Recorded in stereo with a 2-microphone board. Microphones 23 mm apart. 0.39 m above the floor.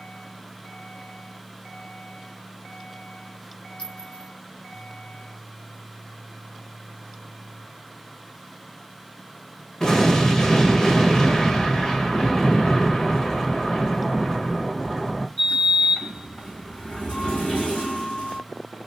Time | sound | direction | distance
3.8 | a clink | 60° left (ahead or behind) | 3.5 m
9.8 | an explosion | 25° left (ahead or behind) | 1.6 m
15.4 | a sliding door | 65° left (ahead or behind) | 4.5 m